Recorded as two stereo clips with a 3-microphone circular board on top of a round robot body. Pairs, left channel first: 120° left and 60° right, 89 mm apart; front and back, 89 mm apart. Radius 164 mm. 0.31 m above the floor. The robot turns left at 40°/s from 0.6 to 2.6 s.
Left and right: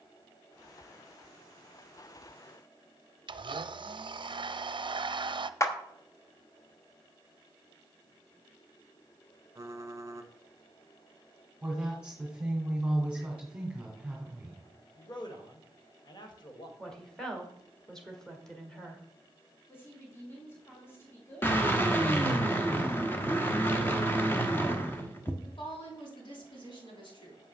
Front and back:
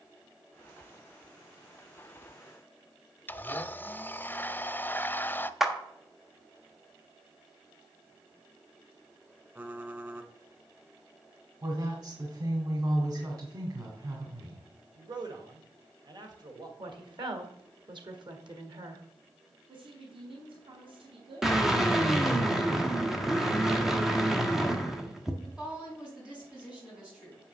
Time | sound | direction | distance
3.3 | a blender | 70° right | 0.7 m
5.6 | a clap | 95° left | 1.4 m
9.6 | typing on a keyboard | 115° right | 1.2 m
11.6 | a woman speaking | 140° right | 2.5 m
14.9 | a man speaking | 145° left | 1.9 m
16.8 | a woman speaking | 155° right | 2 m
19.7 | a woman speaking | 175° right | 2.5 m
21.4 | a drill | 100° left | 1.5 m
25.4 | a woman speaking | 100° left | 4 m